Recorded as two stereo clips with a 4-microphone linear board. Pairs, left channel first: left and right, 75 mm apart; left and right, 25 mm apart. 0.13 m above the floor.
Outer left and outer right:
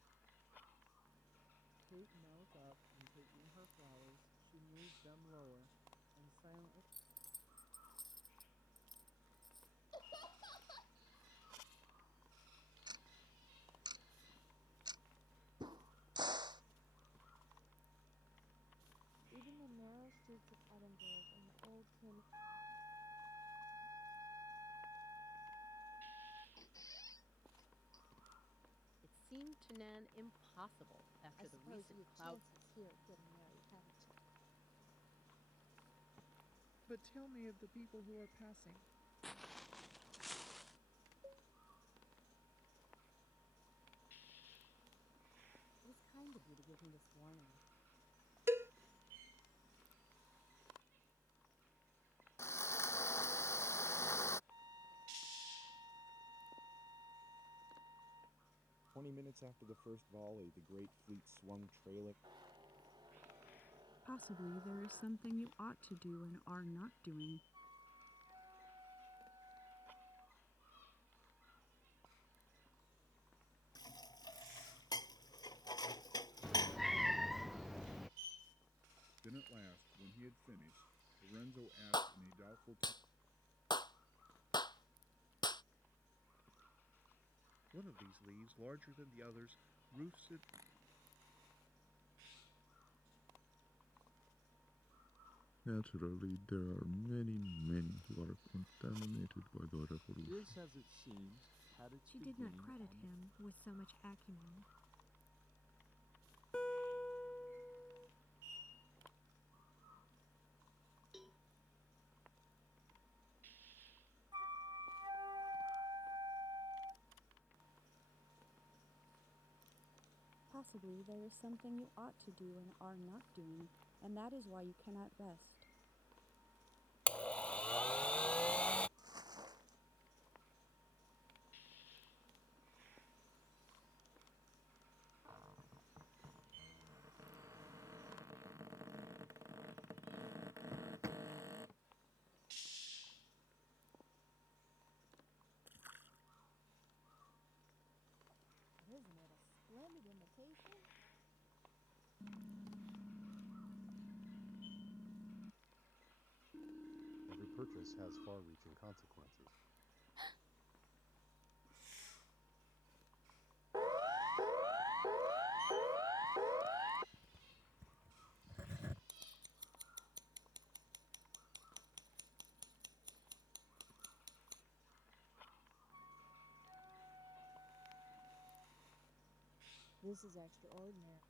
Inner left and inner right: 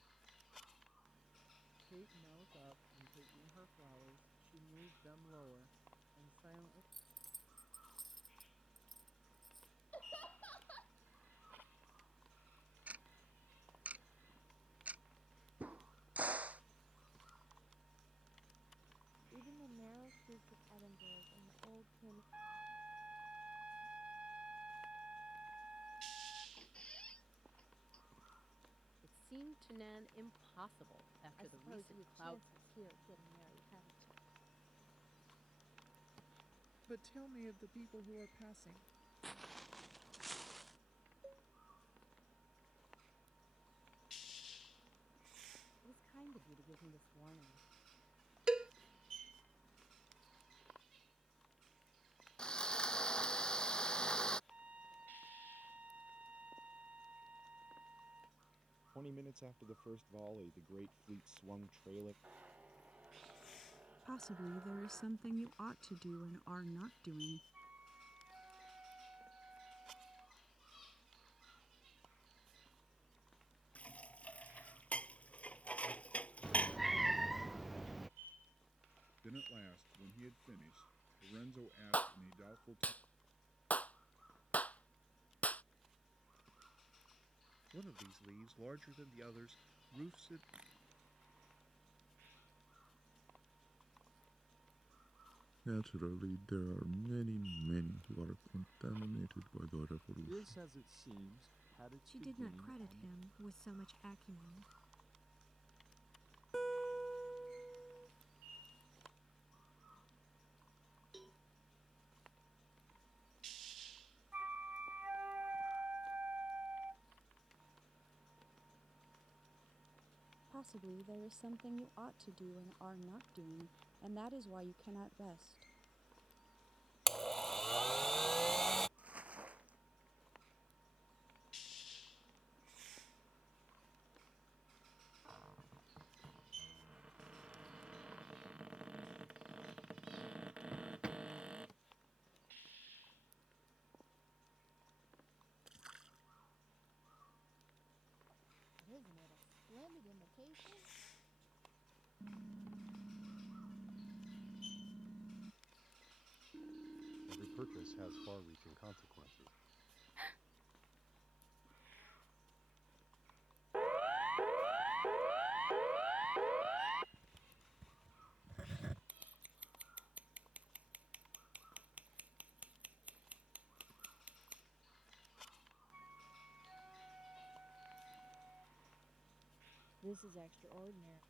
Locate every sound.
1.9 s a woman speaking: 80° right; by 6.8 s 75° right (ahead or behind)
6.9 s keys jangling: 5° left (ahead or behind)
9.9 s laughter: 75° left (ahead or behind)
12.9 s ticking: 75° right (ahead or behind)
15.6 s a crack: 80° right
19.3 s a woman speaking: 65° right (ahead or behind)
22.3 s a trumpet: 45° right (ahead or behind)
26.6 s a squeak: 50° left (ahead or behind)
29.0 s a woman speaking: 5° right (ahead or behind)
31.4 s a woman speaking: 60° left (ahead or behind)
36.9 s a woman speaking: 15° left (ahead or behind)
39.2 s footsteps: 5° left (ahead or behind); by 40.8 s centre (ahead or behind)
41.2 s a cowbell: 55° right (ahead or behind)
45.8 s a woman speaking: 55° left (ahead or behind)
48.5 s a cowbell: 35° right (ahead or behind)
52.4 s sawing: 35° left (ahead or behind)
54.5 s a trumpet: 65° right (ahead or behind)
59.0 s a man speaking: 35° right (ahead or behind)
62.2 s a zipper: 75° right (ahead or behind)
64.0 s a woman speaking: 20° left (ahead or behind)
67.5 s a flute: 80° right
73.8 s dishes clattering: 65° left (ahead or behind)
76.4 s a cat meowing: 5° right (ahead or behind)
79.2 s a man speaking: 30° right (ahead or behind)
81.9 s a clap: 75° left (ahead or behind)
87.7 s a man speaking: 20° right (ahead or behind)
90.5 s a camera shutter: 50° right (ahead or behind)
95.7 s a man speaking: 15° left (ahead or behind)
100.3 s a man speaking: 15° right (ahead or behind)
102.1 s a woman speaking: 20° left (ahead or behind)
106.5 s a guitar: 15° left (ahead or behind)
111.1 s a cowbell: 5° right (ahead or behind)
114.3 s a flute: 75° right (ahead or behind)
120.5 s a woman speaking: 25° right (ahead or behind)
127.1 s a blender: 15° left (ahead or behind)
129.0 s crumpling: 65° right (ahead or behind)
135.2 s a cupboard door: 40° right (ahead or behind)
140.7 s a drawer: 40° right (ahead or behind)
145.7 s a splash: 25° right (ahead or behind)
148.8 s a woman speaking: 35° right (ahead or behind)
152.2 s typing on a keyboard: 10° left (ahead or behind)
157.3 s a man speaking: 50° right (ahead or behind)
160.2 s a gasp: 75° right (ahead or behind)
163.7 s a siren: 60° right (ahead or behind); by 167.0 s 55° right (ahead or behind)
167.1 s writing: 35° right (ahead or behind)
169.1 s scissors: 70° right (ahead or behind)
175.9 s a flute: 75° right (ahead or behind)
180.0 s a woman speaking: 55° right (ahead or behind)